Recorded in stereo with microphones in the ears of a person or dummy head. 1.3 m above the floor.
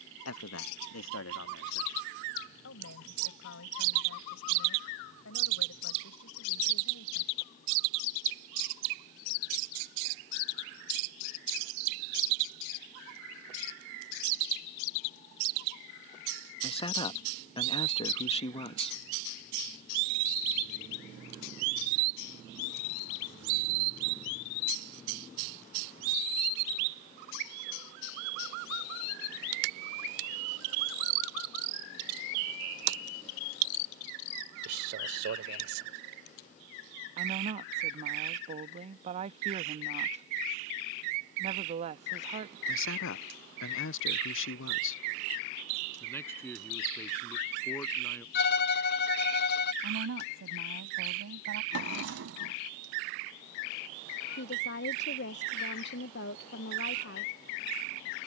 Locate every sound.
0.2 s a man speaking: 75° left (ahead or behind); by 2.1 s 65° left (ahead or behind)
2.6 s a woman speaking: 70° left (ahead or behind)
16.6 s a man speaking: 25° left (ahead or behind)
29.5 s crushing: 50° right (ahead or behind)
34.6 s a man speaking: 60° right (ahead or behind)
37.2 s a woman speaking: 45° right (ahead or behind)
42.7 s a man speaking: 65° left (ahead or behind)
46.0 s a man speaking: 20° left (ahead or behind)
48.4 s a violin: 65° left (ahead or behind)
49.8 s a woman speaking: 85° right
51.7 s a drawer: 65° right (ahead or behind)
54.4 s a woman speaking: 65° left (ahead or behind)